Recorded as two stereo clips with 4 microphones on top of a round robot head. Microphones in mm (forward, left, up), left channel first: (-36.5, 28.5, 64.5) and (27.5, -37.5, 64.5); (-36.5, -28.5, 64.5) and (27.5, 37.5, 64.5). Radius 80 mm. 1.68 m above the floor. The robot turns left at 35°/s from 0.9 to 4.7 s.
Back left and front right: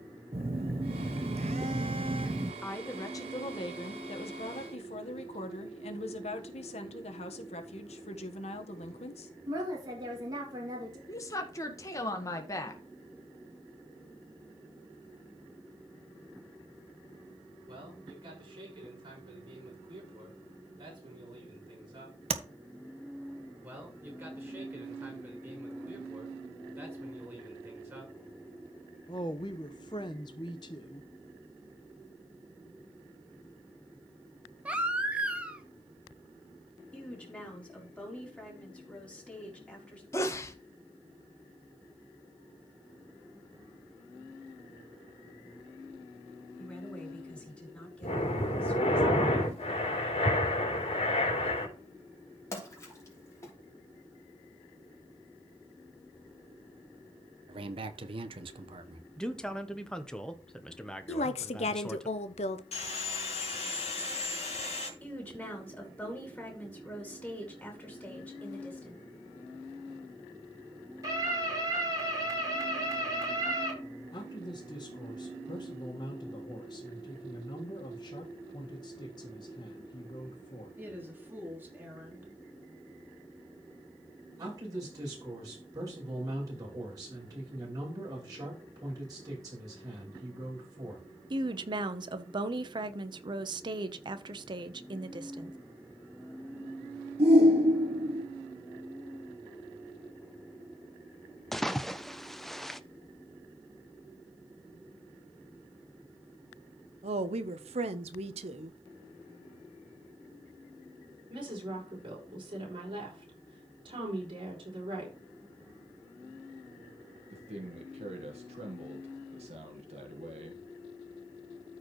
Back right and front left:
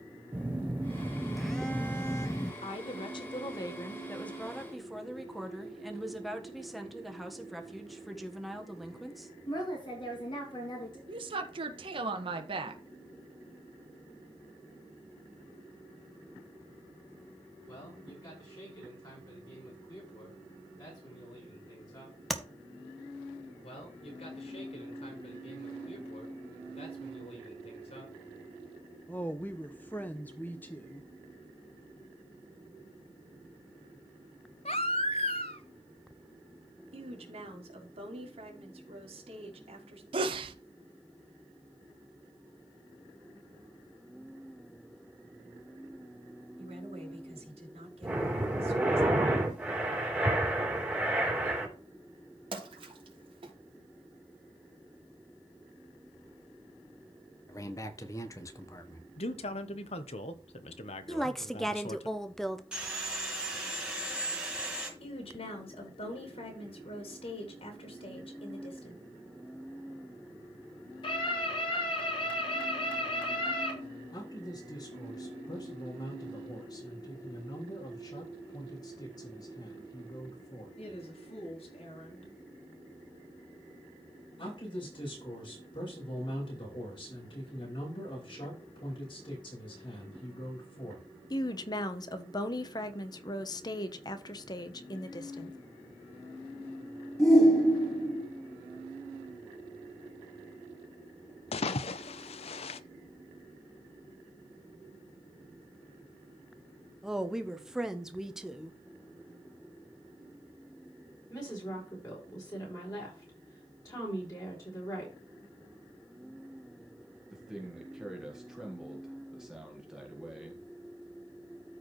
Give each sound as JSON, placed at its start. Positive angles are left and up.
{"t": 0.3, "sound": "a phone buzzing", "azimuth_deg": -25, "distance_m": 0.6}
{"t": 2.6, "sound": "a woman speaking", "azimuth_deg": -150, "distance_m": 1.3}
{"t": 9.5, "sound": "a woman speaking", "azimuth_deg": -95, "distance_m": 2.5}
{"t": 11.1, "sound": "a woman speaking", "azimuth_deg": 75, "distance_m": 1.5}
{"t": 17.7, "sound": "a man speaking", "azimuth_deg": -85, "distance_m": 5.5}
{"t": 22.3, "sound": "tapping", "azimuth_deg": -45, "distance_m": 0.9}
{"t": 23.6, "sound": "a man speaking", "azimuth_deg": -110, "distance_m": 5.5}
{"t": 29.1, "sound": "a woman speaking", "azimuth_deg": 160, "distance_m": 0.7}
{"t": 34.6, "sound": "a baby crying", "azimuth_deg": -120, "distance_m": 0.6}
{"t": 36.9, "sound": "a woman speaking", "azimuth_deg": 55, "distance_m": 3.5}
{"t": 40.1, "sound": "a sneeze", "azimuth_deg": 75, "distance_m": 0.7}
{"t": 46.6, "sound": "a woman speaking", "azimuth_deg": 60, "distance_m": 4.5}
{"t": 48.0, "sound": "breathing", "azimuth_deg": 120, "distance_m": 3.0}
{"t": 52.5, "sound": "a splash", "azimuth_deg": 75, "distance_m": 3.5}
{"t": 57.5, "sound": "a man speaking", "azimuth_deg": -75, "distance_m": 1.0}
{"t": 59.2, "sound": "a man speaking", "azimuth_deg": -140, "distance_m": 1.0}
{"t": 61.1, "sound": "a woman speaking", "azimuth_deg": 140, "distance_m": 0.7}
{"t": 62.7, "sound": "sawing", "azimuth_deg": 125, "distance_m": 3.5}
{"t": 65.0, "sound": "a woman speaking", "azimuth_deg": -145, "distance_m": 2.5}
{"t": 71.0, "sound": "a scream", "azimuth_deg": -100, "distance_m": 4.5}
{"t": 74.1, "sound": "a man speaking", "azimuth_deg": 180, "distance_m": 1.8}
{"t": 80.8, "sound": "a woman speaking", "azimuth_deg": -115, "distance_m": 3.5}
{"t": 84.4, "sound": "a man speaking", "azimuth_deg": -95, "distance_m": 7.5}
{"t": 91.3, "sound": "a woman speaking", "azimuth_deg": -85, "distance_m": 0.9}
{"t": 97.2, "sound": "a shout", "azimuth_deg": -70, "distance_m": 3.0}
{"t": 101.5, "sound": "a splash", "azimuth_deg": -140, "distance_m": 0.5}
{"t": 107.0, "sound": "a woman speaking", "azimuth_deg": -40, "distance_m": 1.0}
{"t": 111.3, "sound": "a woman speaking", "azimuth_deg": -80, "distance_m": 5.0}
{"t": 117.3, "sound": "a man speaking", "azimuth_deg": -40, "distance_m": 1.5}